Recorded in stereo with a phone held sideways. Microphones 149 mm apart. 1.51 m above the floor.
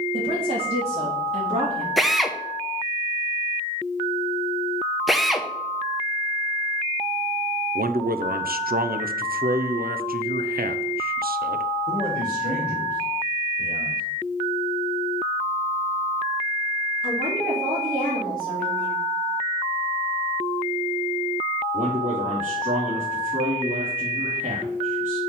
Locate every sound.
0.1 s a woman speaking: 55° right (ahead or behind), 2 m; by 1.9 s 65° right (ahead or behind), 3 m
2.0 s a drill: centre (ahead or behind), 0.7 m
7.8 s a man speaking: 85° right, 0.6 m
11.9 s a man speaking: 80° right, 3.5 m
17.0 s a woman speaking: 75° right (ahead or behind), 3.5 m
21.7 s a man speaking: 60° right (ahead or behind), 2.5 m